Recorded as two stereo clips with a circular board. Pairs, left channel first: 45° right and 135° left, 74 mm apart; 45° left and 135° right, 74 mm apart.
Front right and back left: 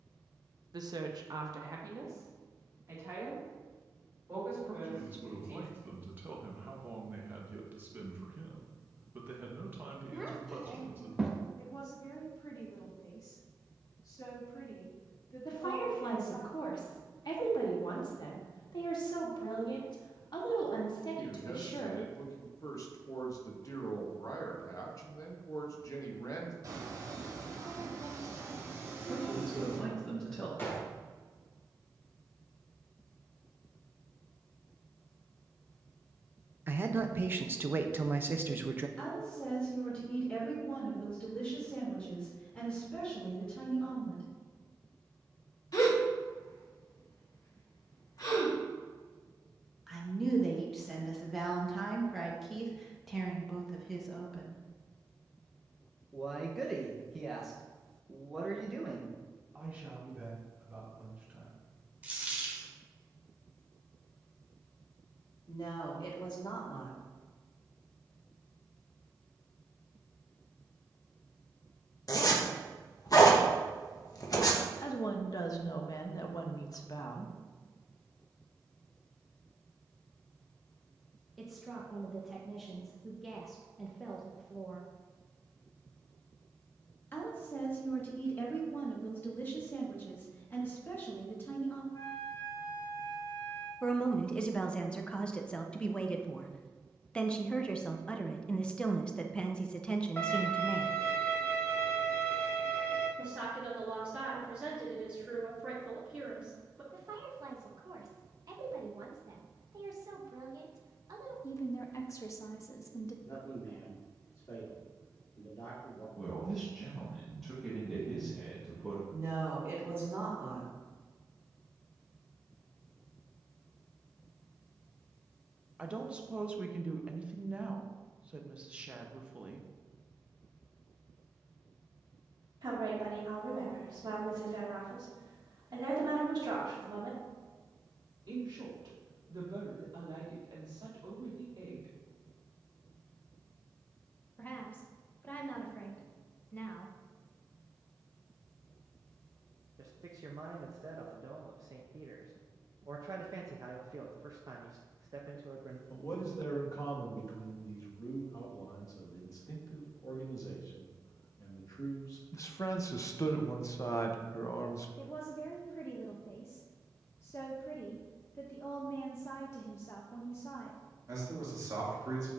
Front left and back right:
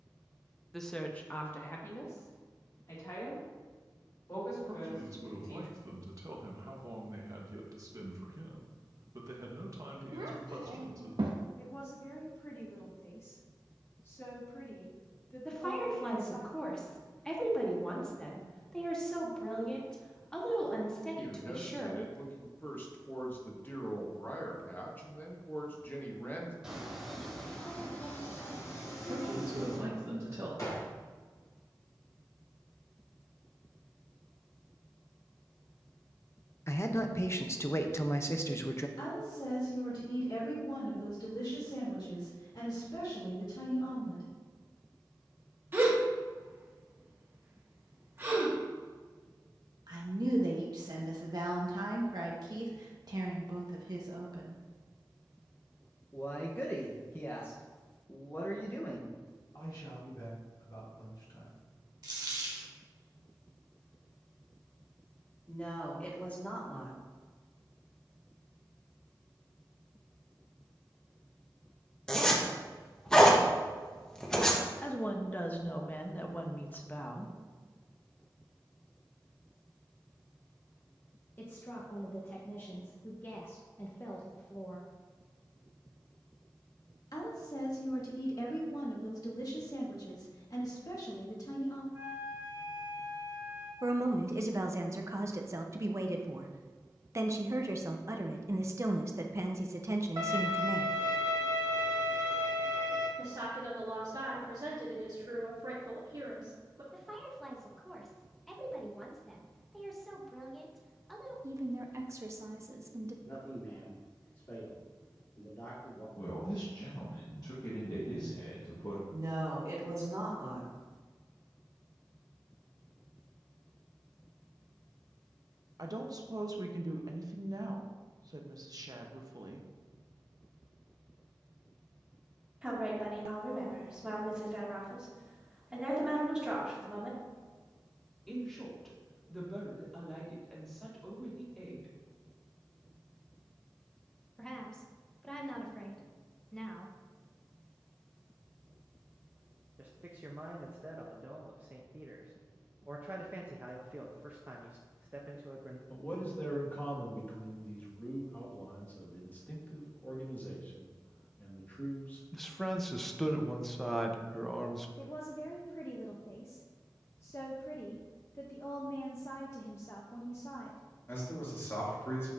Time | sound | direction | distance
0.7 | a woman speaking | 130° left | 0.7 m
4.7 | a man speaking | 170° right | 1.2 m
10.1 | a child speaking | 140° right | 0.5 m
11.6 | a woman speaking | 10° right | 1.7 m
15.4 | a woman speaking | 35° right | 1.1 m
21.2 | a man speaking | 15° right | 1.1 m
26.6 | footsteps | 145° left | 1.5 m
29.1 | a man speaking | 125° right | 1.1 m
30.6 | a gunshot | 10° left | 1.6 m
36.7 | a man speaking | 85° left | 0.5 m
39.0 | a woman speaking | 30° left | 2.5 m
45.7 | a gasp | 80° right | 1.4 m
49.9 | a woman speaking | 135° right | 1.2 m
56.1 | a man speaking | 50° left | 0.7 m
59.5 | a man speaking | 65° left | 2.5 m
62.0 | a dropped coin | 160° right | 1.2 m
65.5 | a woman speaking | 30° right | 1.7 m
72.1 | a zipper | 35° right | 1.0 m
74.8 | a woman speaking | 20° right | 0.8 m
81.4 | a woman speaking | 45° left | 0.8 m
87.1 | a woman speaking | 15° left | 1.6 m
91.9 | a flute | 85° right | 2 m
93.8 | a woman speaking | 115° right | 0.7 m
100.2 | a violin | 110° right | 1.5 m
103.2 | a woman speaking | 155° right | 2.5 m
106.9 | a woman speaking | 130° left | 1.2 m
111.4 | a woman speaking | 90° right | 0.8 m
113.2 | a man speaking | 5° right | 2.5 m
116.2 | a man speaking | 40° left | 1.4 m
119.1 | a woman speaking | 170° right | 2 m
125.8 | a woman speaking | 155° right | 0.8 m
132.6 | a woman speaking | 145° left | 2 m
138.3 | a woman speaking | 130° left | 2.5 m
144.4 | a woman speaking | 25° right | 0.8 m
149.8 | a man speaking | 160° left | 0.6 m
155.9 | a man speaking | 20° right | 1.5 m
162.3 | a man speaking | 40° right | 0.7 m
165.0 | a woman speaking | straight ahead | 0.6 m
171.1 | a man speaking | 100° left | 2.5 m